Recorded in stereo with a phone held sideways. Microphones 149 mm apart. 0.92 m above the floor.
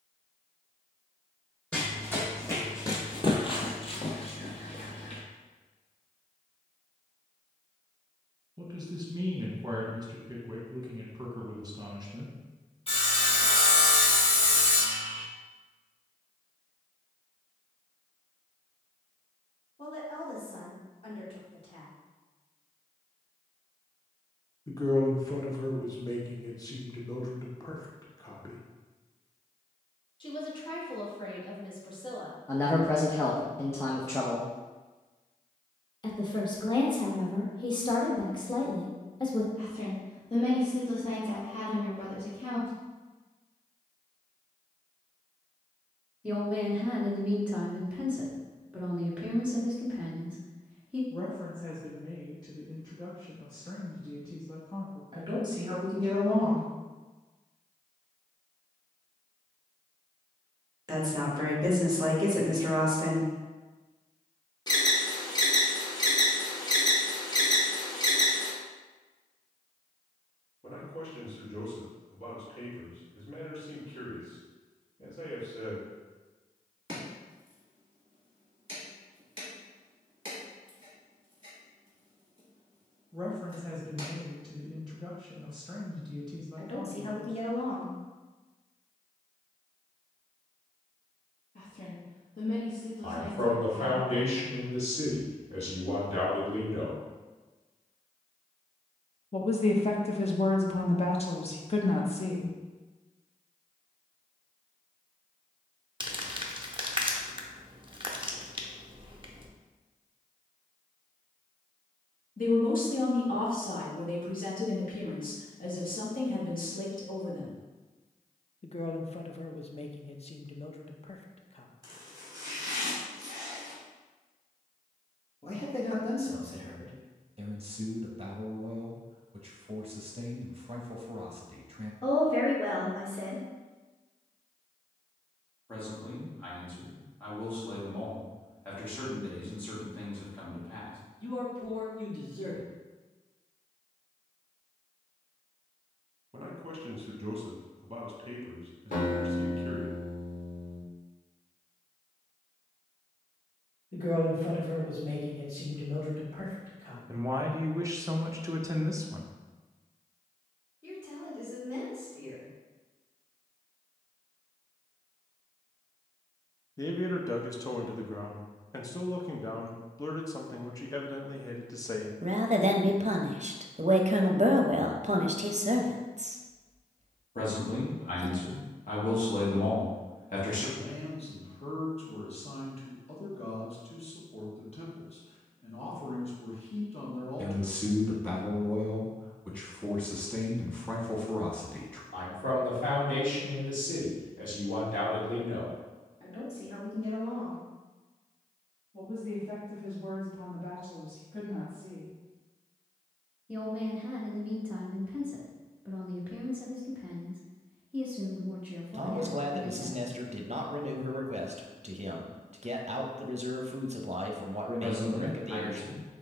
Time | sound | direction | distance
1.7 | running footsteps | 5° left (ahead or behind) | 1.6 m
8.6 | a man speaking | 25° right (ahead or behind) | 0.9 m
12.9 | sawing | 40° left (ahead or behind) | 1.2 m
19.8 | a woman speaking | 40° left (ahead or behind) | 2 m
24.7 | a man speaking | 25° left (ahead or behind) | 0.9 m
30.2 | a woman speaking | 30° left (ahead or behind) | 1.3 m
32.5 | a man speaking | 15° left (ahead or behind) | 0.5 m
36.0 | a woman speaking | 30° left (ahead or behind) | 1.0 m
39.6 | a woman speaking | 40° left (ahead or behind) | 1.2 m
46.2 | a woman speaking | 10° right (ahead or behind) | 1.3 m
51.1 | a woman speaking | 25° left (ahead or behind) | 0.9 m
55.1 | a woman speaking | 30° right (ahead or behind) | 1.6 m
60.9 | a woman speaking | 25° right (ahead or behind) | 1.2 m
64.7 | an alarm | 25° left (ahead or behind) | 0.9 m
70.6 | a man speaking | 50° left (ahead or behind) | 2 m
76.9 | chopping | 40° right (ahead or behind) | 1.8 m
83.1 | a woman speaking | centre (ahead or behind) | 0.9 m
86.6 | a woman speaking | 45° left (ahead or behind) | 0.9 m
91.5 | a woman speaking | 70° left (ahead or behind) | 1.3 m
93.0 | a man speaking | 45° left (ahead or behind) | 1.5 m
99.3 | a woman speaking | 45° left (ahead or behind) | 0.6 m
106.0 | crumpling | 35° right (ahead or behind) | 0.6 m
112.4 | a woman speaking | 70° left (ahead or behind) | 1.4 m
118.6 | a man speaking | 45° left (ahead or behind) | 0.5 m
121.8 | chopping | 25° right (ahead or behind) | 1.9 m
125.4 | a man speaking | 45° left (ahead or behind) | 1.3 m
127.4 | a man speaking | 40° right (ahead or behind) | 1.0 m
132.0 | a woman speaking | 40° left (ahead or behind) | 1.9 m
135.7 | a man speaking | 10° left (ahead or behind) | 1.9 m
141.2 | a man speaking | 35° left (ahead or behind) | 1.7 m
146.3 | a man speaking | 40° right (ahead or behind) | 0.9 m
148.9 | a guitar | 60° left (ahead or behind) | 1.8 m
153.9 | a man speaking | 75° left (ahead or behind) | 2 m
157.1 | a man speaking | 20° right (ahead or behind) | 0.5 m
160.8 | a woman speaking | 15° right (ahead or behind) | 2.0 m
166.8 | a man speaking | 25° left (ahead or behind) | 0.6 m
172.2 | a woman speaking | 50° right (ahead or behind) | 0.5 m
177.3 | a man speaking | 65° left (ahead or behind) | 1.2 m
180.8 | a man speaking | 45° left (ahead or behind) | 1.1 m
187.4 | a man speaking | 10° left (ahead or behind) | 1.2 m
192.1 | a man speaking | 65° left (ahead or behind) | 1.8 m
196.2 | a woman speaking | 45° left (ahead or behind) | 1.4 m
198.9 | a woman speaking | 30° left (ahead or behind) | 1.6 m
203.5 | a woman speaking | 10° right (ahead or behind) | 0.9 m
208.9 | a man speaking | 50° right (ahead or behind) | 0.6 m
214.8 | a man speaking | centre (ahead or behind) | 1.3 m